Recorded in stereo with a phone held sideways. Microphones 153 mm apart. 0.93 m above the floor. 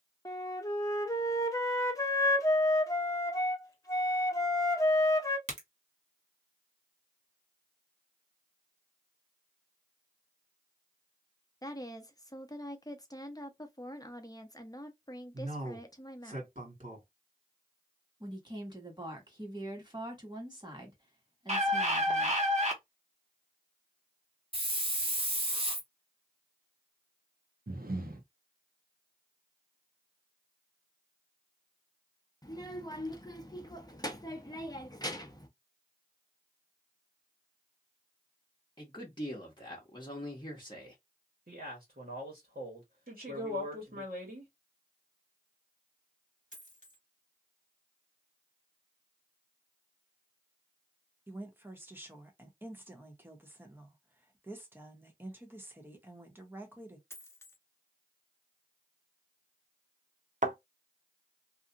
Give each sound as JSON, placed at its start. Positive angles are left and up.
{"t": 0.2, "sound": "a flute", "side_deg": 20, "distance_m": 0.8}
{"t": 5.5, "sound": "a crack", "side_deg": -50, "distance_m": 1.7}
{"t": 11.6, "sound": "a woman speaking", "side_deg": 25, "distance_m": 0.7}
{"t": 15.3, "sound": "a man speaking", "side_deg": -60, "distance_m": 1.7}
{"t": 18.2, "sound": "a woman speaking", "side_deg": -30, "distance_m": 1.5}
{"t": 21.5, "sound": "a scream", "side_deg": -50, "distance_m": 1.4}
{"t": 24.5, "sound": "a hiss", "side_deg": -40, "distance_m": 0.9}
{"t": 27.7, "sound": "breathing", "side_deg": -75, "distance_m": 0.7}
{"t": 32.4, "sound": "a child speaking", "side_deg": 25, "distance_m": 0.6}
{"t": 38.8, "sound": "a man speaking", "side_deg": 30, "distance_m": 0.9}
{"t": 41.5, "sound": "a man speaking", "side_deg": -75, "distance_m": 1.3}
{"t": 43.1, "sound": "a woman speaking", "side_deg": -65, "distance_m": 1.4}
{"t": 46.5, "sound": "a dropped coin", "side_deg": -50, "distance_m": 1.5}
{"t": 51.3, "sound": "a woman speaking", "side_deg": -15, "distance_m": 0.9}
{"t": 57.1, "sound": "a dropped coin", "side_deg": 15, "distance_m": 0.8}
{"t": 60.4, "sound": "a thud", "side_deg": -55, "distance_m": 0.6}